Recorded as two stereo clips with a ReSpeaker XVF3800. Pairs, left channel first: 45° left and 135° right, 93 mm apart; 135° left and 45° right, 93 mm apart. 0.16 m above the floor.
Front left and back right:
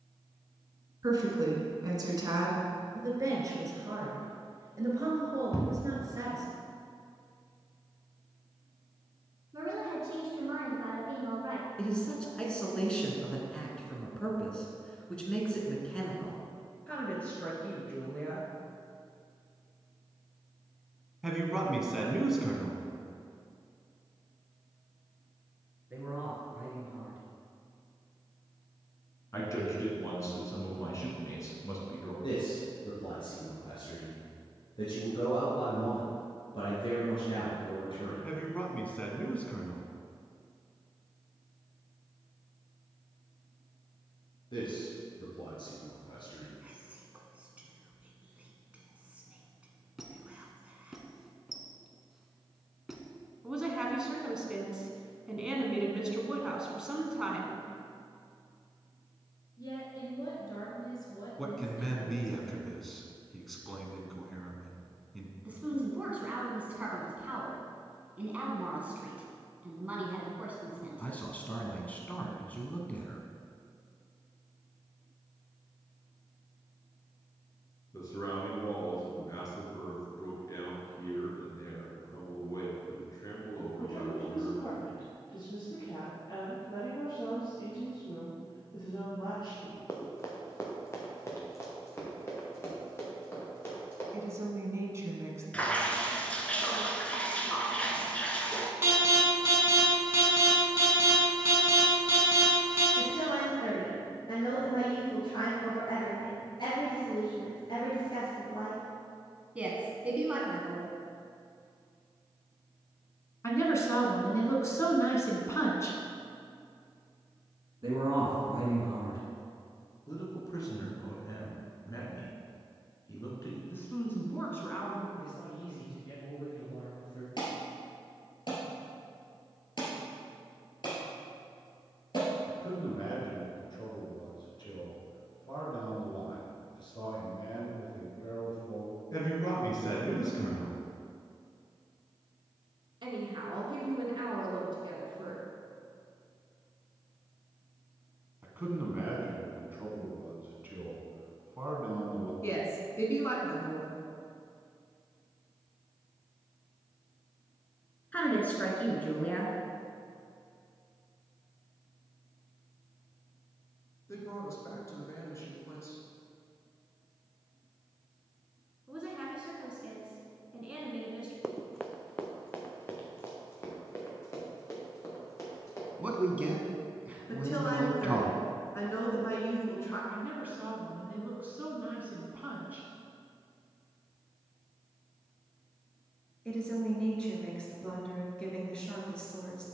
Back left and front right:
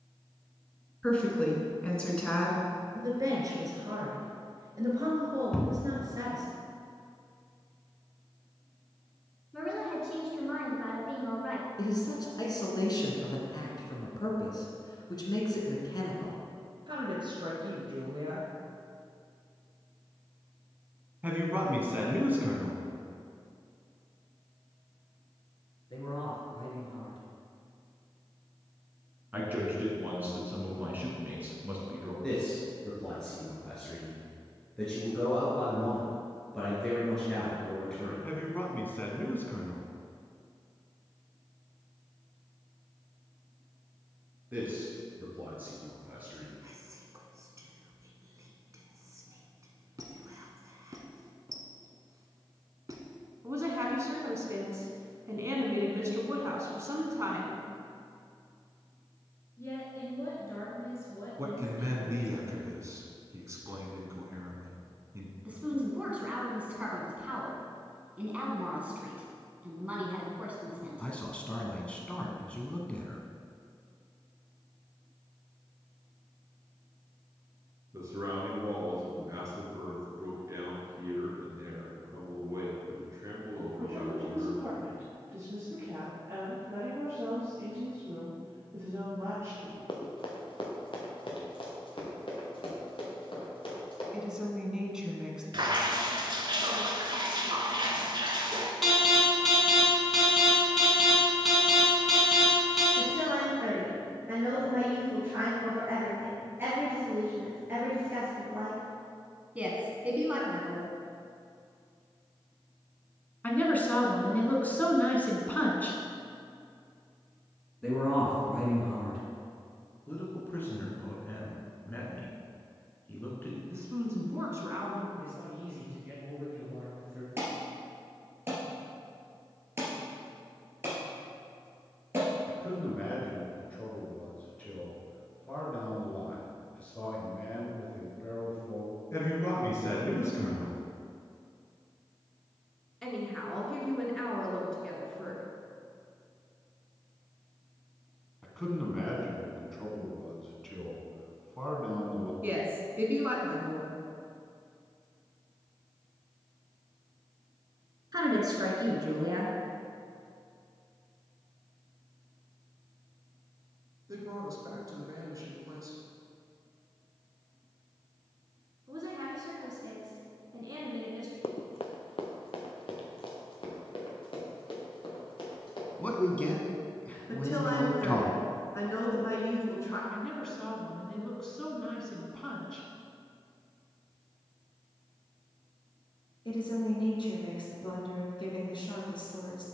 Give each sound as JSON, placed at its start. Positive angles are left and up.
{"t": 1.0, "sound": "a woman speaking", "azimuth_deg": -155, "distance_m": 1.7}
{"t": 2.9, "sound": "a woman speaking", "azimuth_deg": -85, "distance_m": 1.9}
{"t": 5.5, "sound": "a cupboard door", "azimuth_deg": 60, "distance_m": 0.9}
{"t": 9.5, "sound": "a woman speaking", "azimuth_deg": -145, "distance_m": 1.5}
{"t": 11.8, "sound": "a man speaking", "azimuth_deg": 120, "distance_m": 1.6}
{"t": 16.9, "sound": "a woman speaking", "azimuth_deg": -30, "distance_m": 2.5}
{"t": 21.2, "sound": "a man speaking", "azimuth_deg": -55, "distance_m": 1.2}
{"t": 25.9, "sound": "a man speaking", "azimuth_deg": 160, "distance_m": 2.0}
{"t": 29.3, "sound": "a man speaking", "azimuth_deg": 15, "distance_m": 2.0}
{"t": 32.2, "sound": "a man speaking", "azimuth_deg": 50, "distance_m": 1.9}
{"t": 38.2, "sound": "a man speaking", "azimuth_deg": 100, "distance_m": 1.1}
{"t": 44.5, "sound": "a man speaking", "azimuth_deg": 25, "distance_m": 2.5}
{"t": 46.6, "sound": "whispering", "azimuth_deg": -70, "distance_m": 1.2}
{"t": 50.0, "sound": "a squeak", "azimuth_deg": -50, "distance_m": 0.9}
{"t": 53.4, "sound": "a woman speaking", "azimuth_deg": -60, "distance_m": 1.2}
{"t": 59.6, "sound": "a woman speaking", "azimuth_deg": 80, "distance_m": 1.7}
{"t": 61.4, "sound": "a man speaking", "azimuth_deg": -40, "distance_m": 1.3}
{"t": 65.5, "sound": "a woman speaking", "azimuth_deg": -90, "distance_m": 1.5}
{"t": 71.0, "sound": "a man speaking", "azimuth_deg": 85, "distance_m": 1.0}
{"t": 77.9, "sound": "a man speaking", "azimuth_deg": 5, "distance_m": 2.5}
{"t": 83.8, "sound": "a woman speaking", "azimuth_deg": 10, "distance_m": 2.5}
{"t": 89.9, "sound": "running footsteps", "azimuth_deg": 100, "distance_m": 1.3}
{"t": 94.1, "sound": "a woman speaking", "azimuth_deg": -120, "distance_m": 1.1}
{"t": 95.5, "sound": "dripping", "azimuth_deg": -30, "distance_m": 0.8}
{"t": 98.8, "sound": "an alarm", "azimuth_deg": -140, "distance_m": 1.8}
{"t": 103.0, "sound": "a woman speaking", "azimuth_deg": 20, "distance_m": 2.5}
{"t": 109.5, "sound": "a woman speaking", "azimuth_deg": -90, "distance_m": 1.4}
{"t": 113.4, "sound": "a woman speaking", "azimuth_deg": 75, "distance_m": 1.3}
{"t": 117.8, "sound": "a man speaking", "azimuth_deg": -150, "distance_m": 1.9}
{"t": 120.1, "sound": "a man speaking", "azimuth_deg": 75, "distance_m": 2.0}
{"t": 123.7, "sound": "a woman speaking", "azimuth_deg": -5, "distance_m": 1.7}
{"t": 125.2, "sound": "a man speaking", "azimuth_deg": 20, "distance_m": 3.0}
{"t": 127.4, "sound": "an alarm", "azimuth_deg": 15, "distance_m": 2.5}
{"t": 132.5, "sound": "a man speaking", "azimuth_deg": 60, "distance_m": 2.5}
{"t": 139.1, "sound": "a man speaking", "azimuth_deg": 85, "distance_m": 2.5}
{"t": 143.0, "sound": "a woman speaking", "azimuth_deg": -145, "distance_m": 1.9}
{"t": 148.4, "sound": "a man speaking", "azimuth_deg": -145, "distance_m": 1.5}
{"t": 152.4, "sound": "a woman speaking", "azimuth_deg": 10, "distance_m": 1.3}
{"t": 158.1, "sound": "a woman speaking", "azimuth_deg": -20, "distance_m": 1.5}
{"t": 164.1, "sound": "a woman speaking", "azimuth_deg": -5, "distance_m": 2.0}
{"t": 168.9, "sound": "a woman speaking", "azimuth_deg": -60, "distance_m": 1.4}
{"t": 171.4, "sound": "running footsteps", "azimuth_deg": 140, "distance_m": 0.7}
{"t": 176.0, "sound": "a man speaking", "azimuth_deg": 180, "distance_m": 1.0}
{"t": 177.3, "sound": "a woman speaking", "azimuth_deg": 90, "distance_m": 1.8}
{"t": 180.1, "sound": "a woman speaking", "azimuth_deg": -155, "distance_m": 1.3}
{"t": 186.4, "sound": "a woman speaking", "azimuth_deg": 125, "distance_m": 2.0}